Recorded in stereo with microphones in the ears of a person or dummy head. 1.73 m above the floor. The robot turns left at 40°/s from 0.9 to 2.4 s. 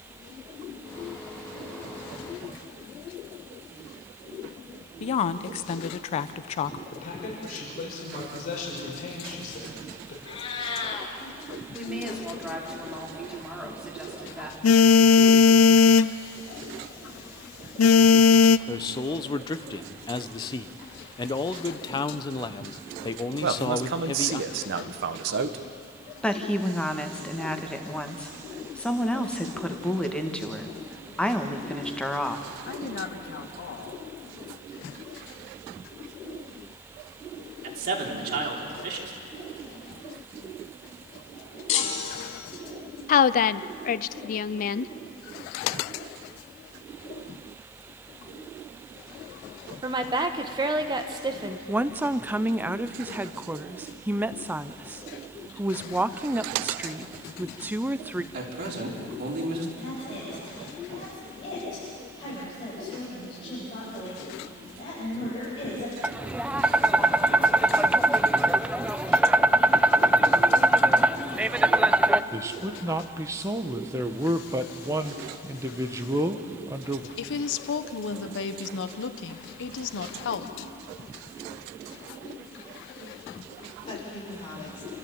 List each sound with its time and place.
5.0 s a woman speaking: 35° left (ahead or behind), 0.8 m
6.9 s a man speaking: 45° left (ahead or behind), 6 m
10.2 s a cat meowing: 25° left (ahead or behind), 3 m
11.7 s a woman speaking: 10° right (ahead or behind), 4.5 m
14.6 s a phone buzzing: 85° left, 0.6 m
18.7 s a man speaking: 20° left (ahead or behind), 1.0 m
23.4 s a man speaking: 65° right (ahead or behind), 1.3 m
26.2 s a woman speaking: 5° left (ahead or behind), 1.6 m
32.6 s a man speaking: 75° left (ahead or behind), 2.5 m
37.6 s a man speaking: 65° right (ahead or behind), 4.5 m
41.7 s a chime: 40° left (ahead or behind), 2.5 m
43.1 s a woman speaking: 45° left (ahead or behind), 0.7 m
49.8 s a woman speaking: 30° right (ahead or behind), 1.5 m
51.7 s a woman speaking: 10° right (ahead or behind), 0.6 m
58.3 s a man speaking: 65° right (ahead or behind), 5 m
59.8 s a woman speaking: 25° left (ahead or behind), 9 m
66.0 s tapping: 15° right (ahead or behind), 0.6 m
72.3 s a man speaking: 20° right (ahead or behind), 1.4 m
77.2 s a woman speaking: 70° left (ahead or behind), 1.3 m
83.9 s a woman speaking: 30° left (ahead or behind), 7 m